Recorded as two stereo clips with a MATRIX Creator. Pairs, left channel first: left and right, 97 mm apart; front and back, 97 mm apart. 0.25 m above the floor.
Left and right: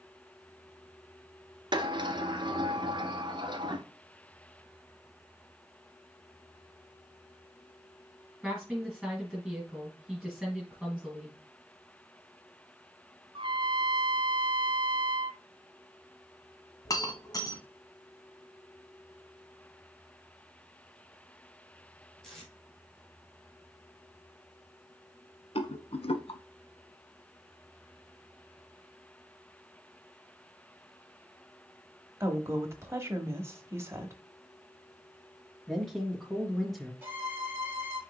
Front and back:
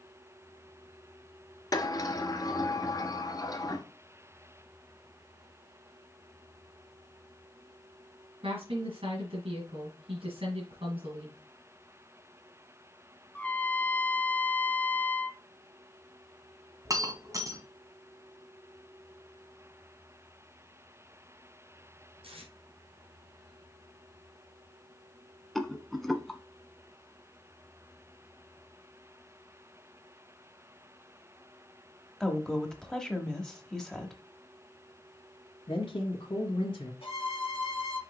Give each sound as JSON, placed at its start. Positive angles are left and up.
{"t": 1.7, "sound": "a sliding door", "azimuth_deg": -50, "distance_m": 0.8}
{"t": 8.4, "sound": "a woman speaking", "azimuth_deg": 180, "distance_m": 3.0}
{"t": 13.3, "sound": "a trumpet", "azimuth_deg": -70, "distance_m": 0.6}
{"t": 16.9, "sound": "breaking glass", "azimuth_deg": 135, "distance_m": 1.3}
{"t": 22.2, "sound": "tape being pulled", "azimuth_deg": 180, "distance_m": 2.5}
{"t": 25.6, "sound": "a rattle", "azimuth_deg": 90, "distance_m": 0.8}
{"t": 32.2, "sound": "a woman speaking", "azimuth_deg": -75, "distance_m": 1.0}
{"t": 35.7, "sound": "a man speaking", "azimuth_deg": 0, "distance_m": 1.7}
{"t": 37.0, "sound": "a violin", "azimuth_deg": -25, "distance_m": 1.9}